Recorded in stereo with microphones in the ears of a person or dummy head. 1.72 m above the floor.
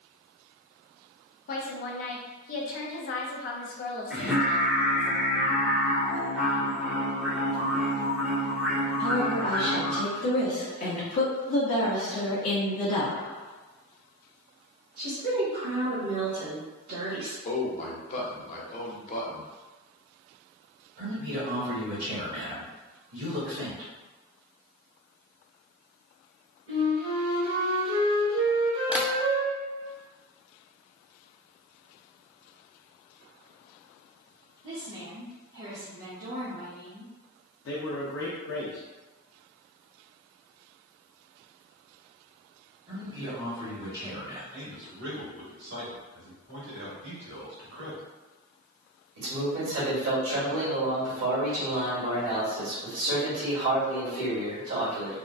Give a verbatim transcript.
Twice in one night, he had turned his eyes upon the scroll of sixteen. However, I shall take the risk and put the barrister in the dock. She's very proud of Milton. Dirty. Oh, my button, my own button. Permit me to offer you a chair, madam. You look faint. This man, Harrison Van Doren by name. They were a great great. Permit me to offer you a chair, madam. Amos wriggled with excitement as he pointed out details to Craig. Its movements had been felt trembling along the far-reaching line of our analysis with certainty hardly inferior to ocular.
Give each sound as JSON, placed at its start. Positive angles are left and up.
{"t": 1.5, "sound": "a woman speaking", "side_deg": 50, "distance_m": 0.5}
{"t": 4.1, "sound": "singing", "side_deg": -5, "distance_m": 1.1}
{"t": 9.0, "sound": "a woman speaking", "side_deg": 40, "distance_m": 1.3}
{"t": 15.0, "sound": "a woman speaking", "side_deg": -45, "distance_m": 1.7}
{"t": 17.4, "sound": "a man speaking", "side_deg": 40, "distance_m": 0.8}
{"t": 21.0, "sound": "a man speaking", "side_deg": -45, "distance_m": 1.4}
{"t": 26.7, "sound": "a flute", "side_deg": -40, "distance_m": 1.4}
{"t": 28.9, "sound": "tapping", "side_deg": -10, "distance_m": 0.5}
{"t": 34.6, "sound": "a woman speaking", "side_deg": -50, "distance_m": 1.0}
{"t": 37.6, "sound": "a man speaking", "side_deg": 70, "distance_m": 0.6}
{"t": 42.9, "sound": "a man speaking", "side_deg": -20, "distance_m": 1.2}
{"t": 44.5, "sound": "a man speaking", "side_deg": -50, "distance_m": 2.0}
{"t": 49.2, "sound": "a man speaking", "side_deg": -55, "distance_m": 1.6}